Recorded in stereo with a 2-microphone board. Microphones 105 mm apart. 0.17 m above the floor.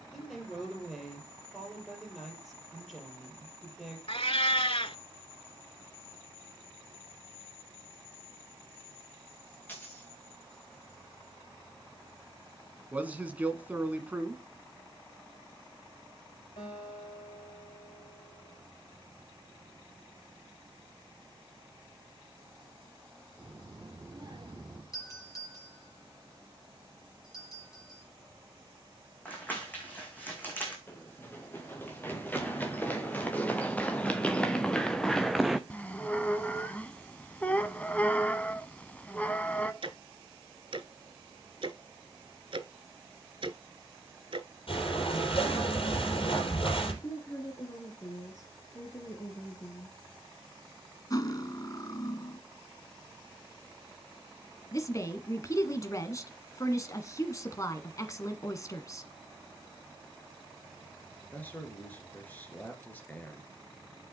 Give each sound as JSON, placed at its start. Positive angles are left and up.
{"t": 0.1, "sound": "a woman speaking", "side_deg": 0, "distance_m": 4.5}
{"t": 4.1, "sound": "a cat meowing", "side_deg": 70, "distance_m": 0.5}
{"t": 9.7, "sound": "a dropped coin", "side_deg": 20, "distance_m": 5.0}
{"t": 12.9, "sound": "a man speaking", "side_deg": -15, "distance_m": 1.6}
{"t": 16.6, "sound": "a guitar", "side_deg": 55, "distance_m": 6.0}
{"t": 23.4, "sound": "a child speaking", "side_deg": -40, "distance_m": 2.5}
{"t": 24.9, "sound": "a doorbell", "side_deg": 35, "distance_m": 4.5}
{"t": 29.2, "sound": "crumpling", "side_deg": 15, "distance_m": 4.5}
{"t": 30.9, "sound": "running footsteps", "side_deg": 20, "distance_m": 3.5}
{"t": 35.7, "sound": "a squeak", "side_deg": 15, "distance_m": 0.6}
{"t": 39.8, "sound": "ticking", "side_deg": -60, "distance_m": 0.7}
{"t": 44.7, "sound": "breathing", "side_deg": 60, "distance_m": 4.5}
{"t": 47.0, "sound": "a woman speaking", "side_deg": 35, "distance_m": 2.0}
{"t": 51.1, "sound": "cutlery clinking", "side_deg": 40, "distance_m": 1.1}
{"t": 54.7, "sound": "a woman speaking", "side_deg": 35, "distance_m": 1.3}
{"t": 61.3, "sound": "a man speaking", "side_deg": 20, "distance_m": 3.0}